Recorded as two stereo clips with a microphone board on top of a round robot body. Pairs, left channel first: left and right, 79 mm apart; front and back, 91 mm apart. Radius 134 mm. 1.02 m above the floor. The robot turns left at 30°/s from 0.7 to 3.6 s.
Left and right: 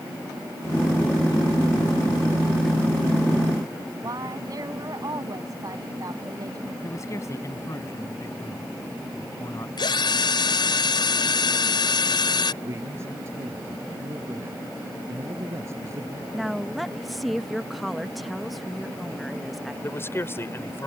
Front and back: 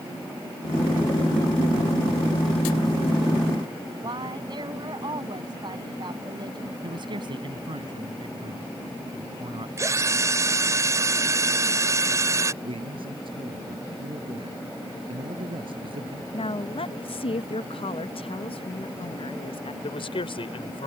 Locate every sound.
4.0 s a woman speaking: 135° right
6.8 s a man speaking: 145° left
9.8 s a drill: 120° left
12.6 s a man speaking: 150° right
16.3 s a woman speaking: straight ahead
19.8 s a man speaking: 30° left